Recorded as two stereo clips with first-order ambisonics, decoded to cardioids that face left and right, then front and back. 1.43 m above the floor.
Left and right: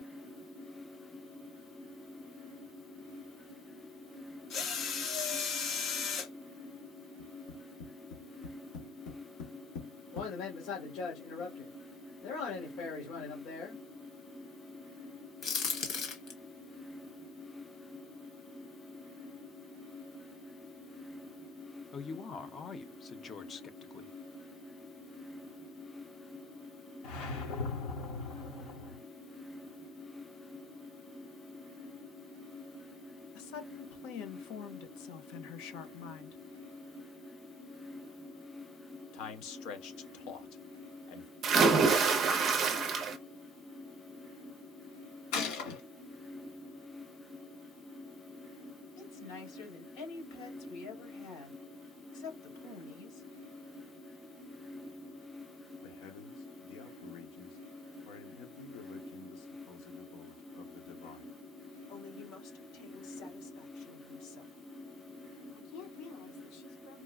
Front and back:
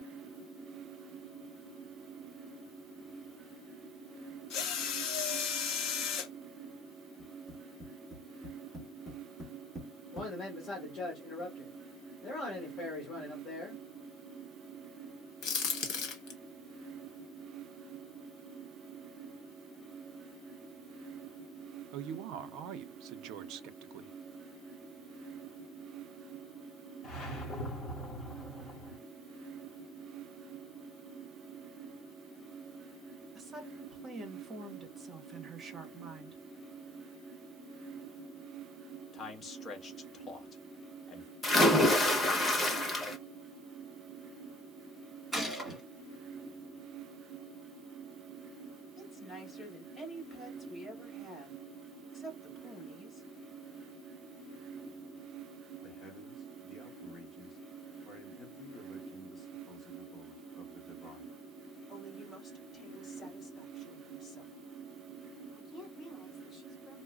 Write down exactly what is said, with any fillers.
One of the men beside the judge interrupted. There aren't any fairies running up there. Oh, you are, are you? Said George skeptically. A sudden plan formed itself in her sharp mind. Time stretched taut, and it's nicer than any pets we ever had, except the ponies. The heavens, the upper regions, are in every religion the supposed abode of the divine. Only you must obtain satisfaction from self. I can't realize that she's broken.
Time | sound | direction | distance
4.5 | a drill | 35° left | 0.8 m
7.2 | tapping | 90° left | 2.5 m
10.1 | a man speaking | 60° left | 1.6 m
15.4 | a crack | 40° left | 1.4 m
21.9 | a woman speaking | 155° left | 0.5 m
27.0 | a whoosh | 65° left | 2.5 m
33.4 | a woman speaking | 110° left | 1.1 m
39.1 | a man speaking | 65° left | 1.0 m
41.4 | a splash | 65° right | 0.7 m
45.3 | a gunshot | 95° left | 2 m
49.0 | a woman speaking | 75° left | 3 m
55.8 | a man speaking | 80° left | 1.3 m
61.9 | a woman speaking | 70° left | 3.5 m
65.5 | a woman speaking | 70° left | 2 m